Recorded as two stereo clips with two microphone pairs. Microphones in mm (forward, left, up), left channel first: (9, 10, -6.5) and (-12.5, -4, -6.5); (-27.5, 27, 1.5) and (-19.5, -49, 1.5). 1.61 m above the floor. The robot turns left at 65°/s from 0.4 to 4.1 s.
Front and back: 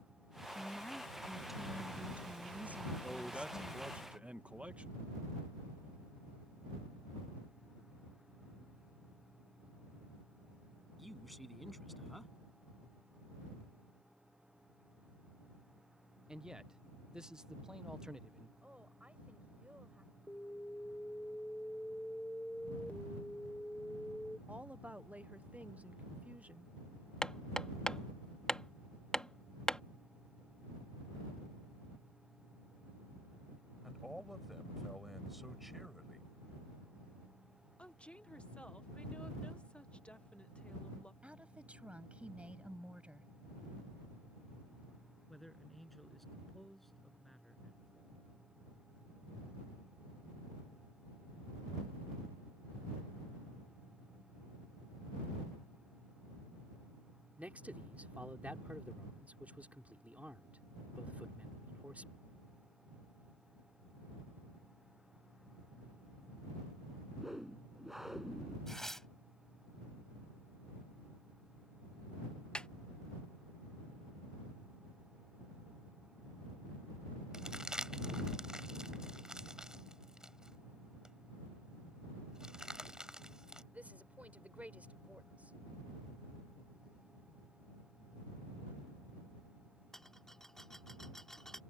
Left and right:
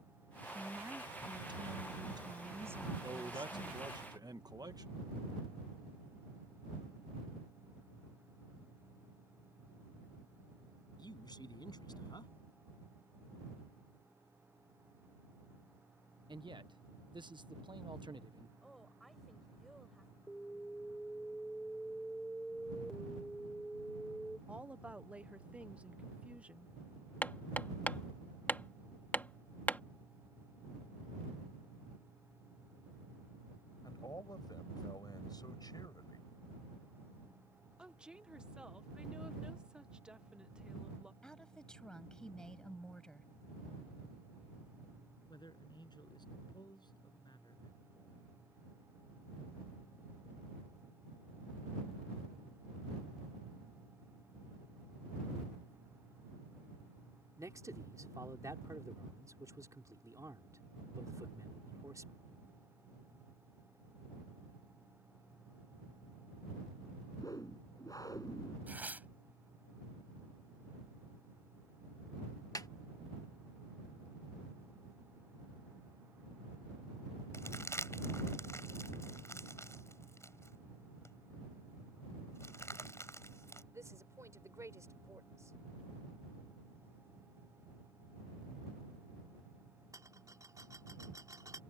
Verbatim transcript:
might have turned into a reason. Oh, that's a collection-to-end collection. You see the interest, huh? And yet, this is the plain alternative. Oh, I think you'll have... All about lay her things in confusion. And all of them fell in so cheerily. Of Jane herself, I know of no such definite tale of love. Out of the trunk he made a mortar. Whether an angel is composed of matter and form. Next to these followed that part of the Romans which was completely armed, both footmen and horsemen. This is a point of the greatest importance.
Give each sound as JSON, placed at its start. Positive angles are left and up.
{"t": 0.5, "sound": "a woman speaking", "azimuth_deg": 0}
{"t": 3.0, "sound": "a man speaking", "azimuth_deg": -45}
{"t": 11.0, "sound": "a man speaking", "azimuth_deg": 125}
{"t": 16.3, "sound": "a man speaking", "azimuth_deg": -85}
{"t": 18.6, "sound": "a woman speaking", "azimuth_deg": -175}
{"t": 20.3, "sound": "an alarm", "azimuth_deg": 15}
{"t": 24.5, "sound": "a woman speaking", "azimuth_deg": -155}
{"t": 27.2, "sound": "hammering", "azimuth_deg": 50}
{"t": 33.8, "sound": "a man speaking", "azimuth_deg": 130}
{"t": 37.8, "sound": "a woman speaking", "azimuth_deg": -5}
{"t": 41.2, "sound": "a woman speaking", "azimuth_deg": 175}
{"t": 45.3, "sound": "a man speaking", "azimuth_deg": 115}
{"t": 57.4, "sound": "a man speaking", "azimuth_deg": -130}
{"t": 67.2, "sound": "a whoosh", "azimuth_deg": 135}
{"t": 68.7, "sound": "tearing paper", "azimuth_deg": -30}
{"t": 72.5, "sound": "a snare drum", "azimuth_deg": 70}
{"t": 77.3, "sound": "crumpling", "azimuth_deg": 150}
{"t": 83.7, "sound": "a woman speaking", "azimuth_deg": -135}
{"t": 89.9, "sound": "a rattle", "azimuth_deg": -40}